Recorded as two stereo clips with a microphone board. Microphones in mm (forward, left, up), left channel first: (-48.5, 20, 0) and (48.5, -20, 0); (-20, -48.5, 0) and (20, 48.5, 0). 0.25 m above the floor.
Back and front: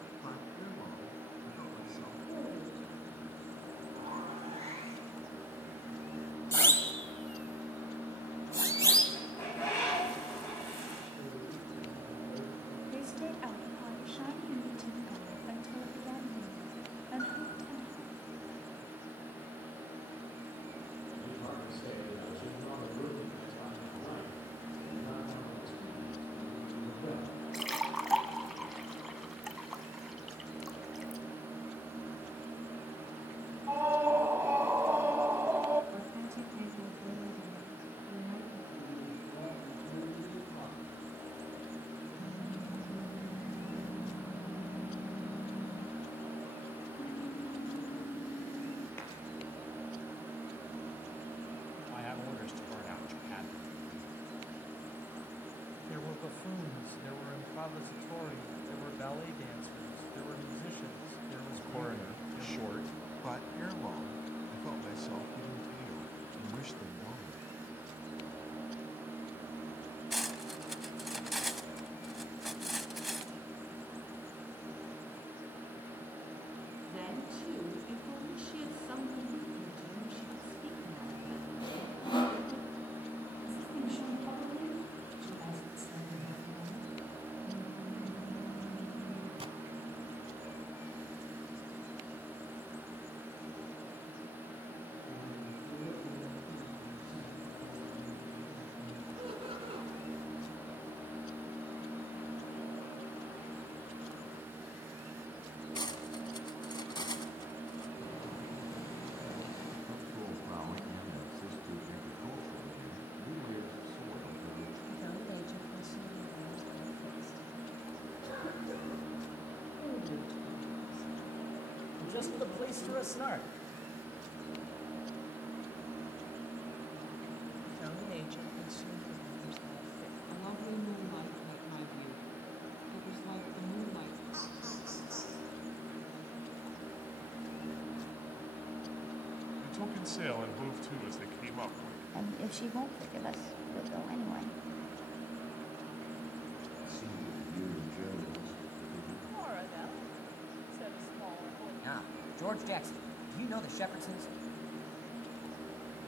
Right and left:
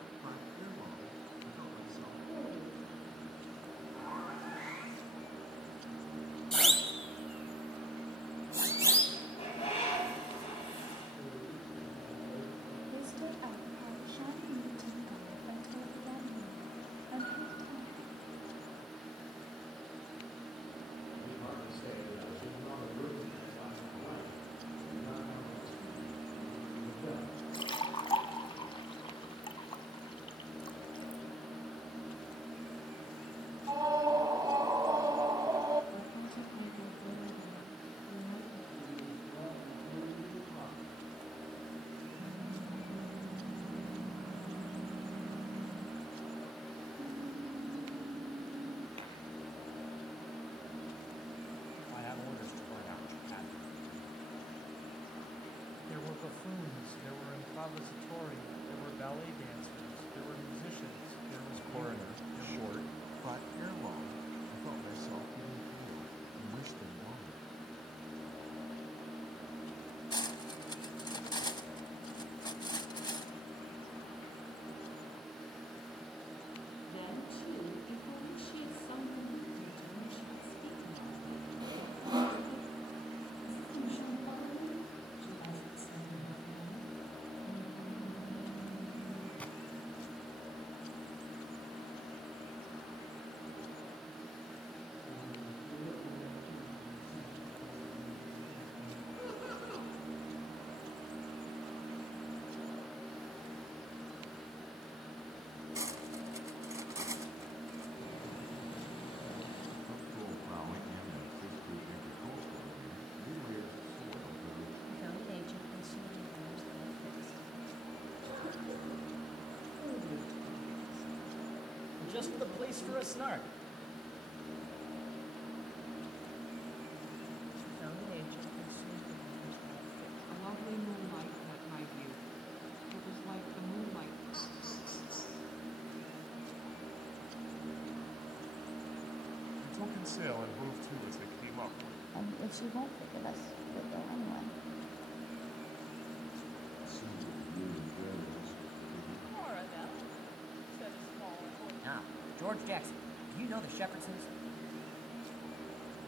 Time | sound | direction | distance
0.2 | a man speaking | 110° left | 2.5 m
2.3 | a woman speaking | 175° left | 9 m
3.9 | a zipper | 30° right | 8 m
6.5 | a siren | 170° left | 2 m
9.1 | a bird | 135° right | 8.5 m
11.2 | a man speaking | straight behind | 9.5 m
12.9 | a woman speaking | 55° left | 1.4 m
17.2 | a piano | 140° right | 8.5 m
21.1 | a man speaking | 160° right | 8 m
27.5 | a splash | 110° right | 1.4 m
33.7 | a scream | 35° left | 1.4 m
35.9 | a woman speaking | 85° right | 3 m
38.7 | a man speaking | 175° left | 7 m
42.2 | typing on a keyboard | 115° left | 1.7 m
49.0 | a clap | 90° left | 4.5 m
51.9 | a man speaking | 120° right | 1.8 m
55.9 | a man speaking | 165° right | 1.0 m
61.6 | a man speaking | 75° left | 1.1 m
63.2 | a man speaking | 75° left | 1.2 m
70.1 | cutlery clinking | 110° right | 0.8 m
76.8 | a woman speaking | 100° right | 3.5 m
81.6 | sawing | 115° left | 5 m
83.4 | a woman speaking | 110° right | 9 m
87.5 | typing on a keyboard | 120° right | 6 m
89.4 | a gunshot | 40° right | 1.0 m
95.1 | a man speaking | 140° right | 7.5 m
99.2 | laughter | 25° right | 3 m
105.8 | cutlery clinking | 120° left | 1.1 m
108.0 | boiling | 145° right | 5 m
109.9 | a man speaking | 15° left | 2.5 m
114.9 | a woman speaking | 160° left | 1.5 m
118.2 | a cough | 105° left | 6.5 m
119.8 | a woman speaking | 115° left | 4 m
122.0 | a man speaking | 145° left | 1.6 m
127.7 | a woman speaking | 50° left | 0.9 m
130.3 | a woman speaking | 170° left | 2.5 m
134.3 | laughter | 85° right | 2.5 m
139.6 | a man speaking | 60° left | 1.4 m
142.1 | a woman speaking | 105° right | 1.2 m
146.8 | a man speaking | 100° right | 4.5 m
149.3 | a woman speaking | 55° right | 1.1 m
151.8 | a man speaking | 120° left | 1.1 m